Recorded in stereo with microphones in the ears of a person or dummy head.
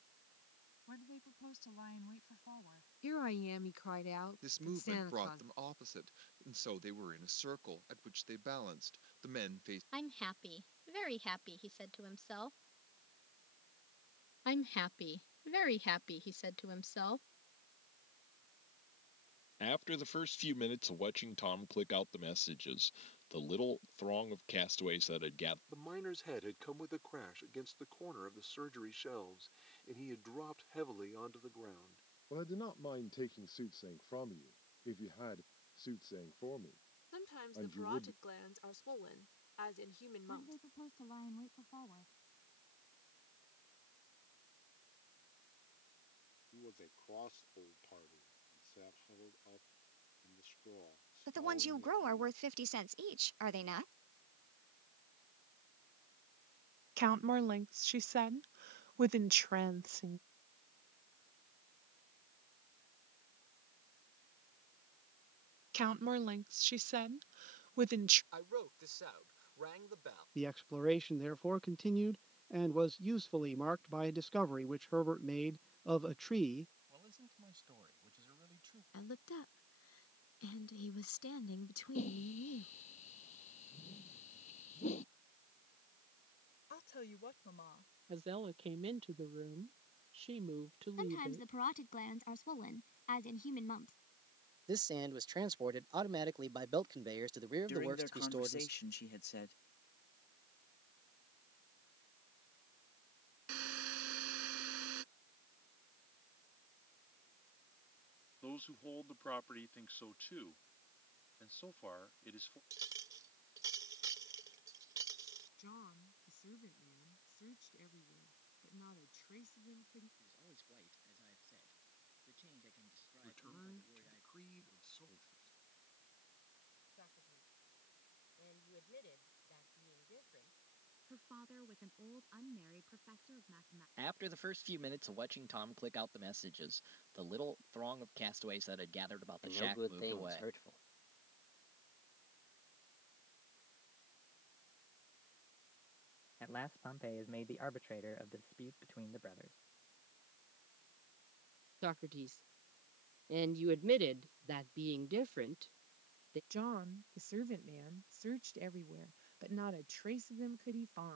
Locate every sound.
0.9 s a woman speaking: 80° left
3.0 s a woman speaking: 85° left
4.4 s a woman speaking: 45° right (ahead or behind)
9.9 s a woman speaking: 5° left (ahead or behind)
14.4 s a woman speaking: 60° left (ahead or behind)
19.6 s a man speaking: 35° left (ahead or behind)
25.7 s a man speaking: centre (ahead or behind)
32.3 s a man speaking: 20° left (ahead or behind)
37.1 s a woman speaking: 75° left (ahead or behind)
40.3 s a woman speaking: 25° left (ahead or behind)
46.5 s a man speaking: 45° left (ahead or behind)
51.3 s a woman speaking: 85° right
57.0 s a woman speaking: 45° right (ahead or behind)
65.7 s a woman speaking: 45° right (ahead or behind)
68.3 s a man speaking: 85° right
70.3 s a man speaking: centre (ahead or behind)
76.9 s a man speaking: 20° right (ahead or behind)
78.9 s a woman speaking: 65° left (ahead or behind)
82.0 s a whoosh: 40° left (ahead or behind)
86.7 s a woman speaking: 50° left (ahead or behind)
88.1 s a woman speaking: 25° right (ahead or behind)
91.0 s a woman speaking: 40° left (ahead or behind)
94.7 s a man speaking: 15° right (ahead or behind)
97.7 s a man speaking: 50° left (ahead or behind)
103.5 s a drill: 80° right
108.4 s a man speaking: 10° left (ahead or behind)
112.7 s a clink: 20° right (ahead or behind)
115.6 s a woman speaking: 55° left (ahead or behind)
120.2 s a man speaking: 10° right (ahead or behind)
123.2 s a man speaking: 5° left (ahead or behind)
127.0 s a man speaking: 55° left (ahead or behind)
131.1 s a woman speaking: 5° right (ahead or behind)
134.0 s a man speaking: 15° right (ahead or behind)
139.4 s a man speaking: 20° left (ahead or behind)
146.4 s a man speaking: 10° left (ahead or behind)
151.8 s a man speaking: 40° right (ahead or behind)
156.5 s a woman speaking: 40° right (ahead or behind)